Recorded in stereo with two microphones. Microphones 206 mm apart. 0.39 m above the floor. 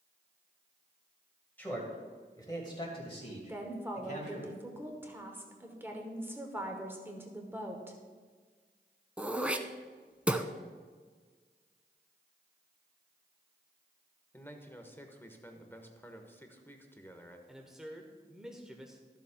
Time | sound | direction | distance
1.6 | a man speaking | 10° left (ahead or behind) | 2.5 m
3.5 | a woman speaking | 10° right (ahead or behind) | 1.1 m
9.2 | throat clearing | 5° right (ahead or behind) | 0.5 m
14.3 | a man speaking | 10° left (ahead or behind) | 0.9 m
17.5 | a man speaking | 5° right (ahead or behind) | 0.9 m